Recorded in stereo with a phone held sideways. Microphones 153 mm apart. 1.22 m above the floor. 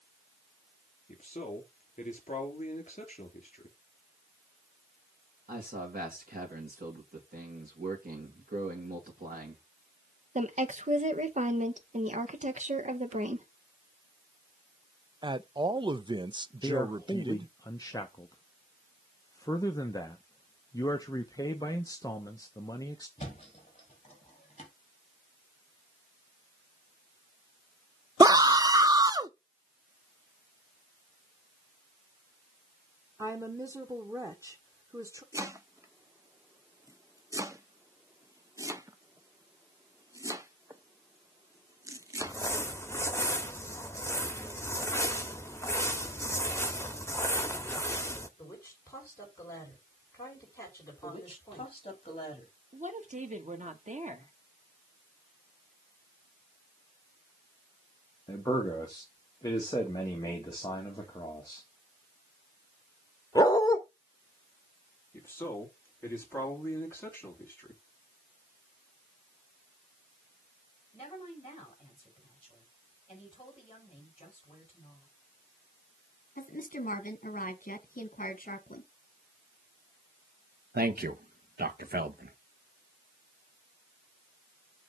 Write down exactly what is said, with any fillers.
If so, it is probably an exceptional history. I saw vast caverns filled with the things working, growing, multiplying. Some exquisite refinement in the architecture of the brain. At all events, they, they are repeated, unshackled. Further than that, you are to repay by installments the money ex- I am a miserable wretch who is tr- The witch tossed up the ladder, trying to catch it upon the witch this point. tossed up the ladder. What if David were not there? At Burgos, it is said many made the sign of the cross. If so, it is probably an exceptional history. Never mind now, answered the matchboy, and he told the young maid just where to gnaw. Hasn't Mister Marvin arrived yet? He inquired sharply. Thank you, Doctor Feldman.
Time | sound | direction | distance
1.1 | a man speaking | 50° left (ahead or behind) | 3.5 m
5.5 | a man speaking | 75° right (ahead or behind) | 2 m
10.3 | a woman speaking | 50° right (ahead or behind) | 1.2 m
15.2 | a man speaking | 30° right (ahead or behind) | 0.5 m
16.6 | a man speaking | 25° left (ahead or behind) | 0.7 m
23.2 | a thud | 40° left (ahead or behind) | 3 m
28.2 | a scream | 25° right (ahead or behind) | 0.6 m
33.2 | a woman speaking | 20° right (ahead or behind) | 1.0 m
35.3 | chopping | 20° right (ahead or behind) | 0.7 m
42.2 | crumpling | 20° left (ahead or behind) | 0.9 m
48.4 | a woman speaking | 20° left (ahead or behind) | 5 m
51.0 | a woman speaking | 35° left (ahead or behind) | 3.5 m
52.7 | a woman speaking | 50° right (ahead or behind) | 1.3 m
58.3 | a man speaking | 25° left (ahead or behind) | 1.6 m
63.4 | a dog barking | 25° left (ahead or behind) | 1.2 m
65.1 | a man speaking | 15° left (ahead or behind) | 2.5 m
70.9 | a woman speaking | 40° left (ahead or behind) | 4.5 m
76.4 | a woman speaking | 65° left (ahead or behind) | 1.3 m
80.8 | a man speaking | 85° right | 1.0 m